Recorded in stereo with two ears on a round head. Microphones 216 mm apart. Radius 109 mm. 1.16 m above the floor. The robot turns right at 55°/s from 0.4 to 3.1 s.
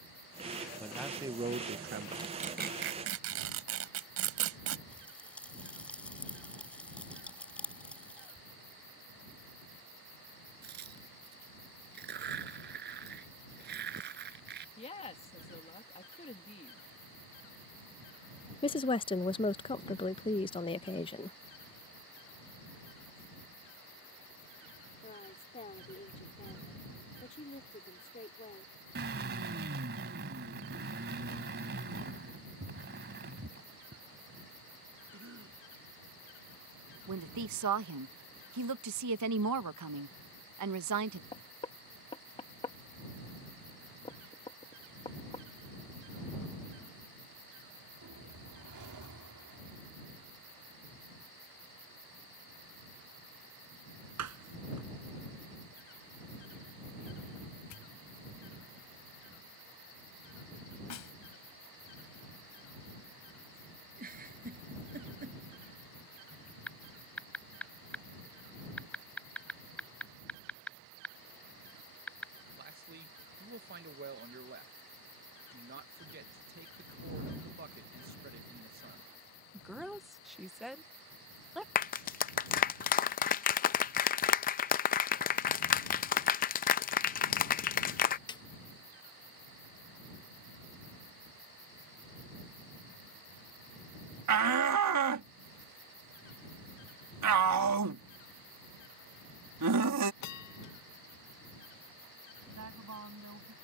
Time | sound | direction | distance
0.8 | a man speaking | 170° left | ?
2.2 | tearing paper | 20° right (ahead or behind) | ?
4.9 | a pop | 5° left (ahead or behind) | ?
10.6 | a crack | 40° right (ahead or behind) | ?
14.8 | a woman speaking | 25° left (ahead or behind) | ?
18.6 | a woman speaking | 20° left (ahead or behind) | ?
25.0 | a woman speaking | 30° left (ahead or behind) | ?
28.9 | a drill | 45° right (ahead or behind) | ?
35.1 | a cough | 50° right (ahead or behind) | ?
37.1 | a woman speaking | 80° right | ?
41.3 | knocking | 20° left (ahead or behind) | ?
48.0 | a whoosh | 85° right | ?
54.2 | a door slam | 70° right (ahead or behind) | ?
57.7 | a pop | 80° left | ?
60.9 | a snare drum | 75° left (ahead or behind) | ?
64.0 | a giggle | 40° right (ahead or behind) | ?
66.7 | typing on a keyboard | 5° left (ahead or behind) | ?
72.6 | a man speaking | 40° right (ahead or behind) | ?
79.5 | a woman speaking | centre (ahead or behind) | ?
81.8 | a clap | 35° left (ahead or behind) | ?
88.3 | a snare drum | 20° left (ahead or behind) | ?
94.3 | a shout | 80° right | ?
100.2 | a bell | 80° left | ?
102.5 | a woman speaking | 65° right (ahead or behind) | ?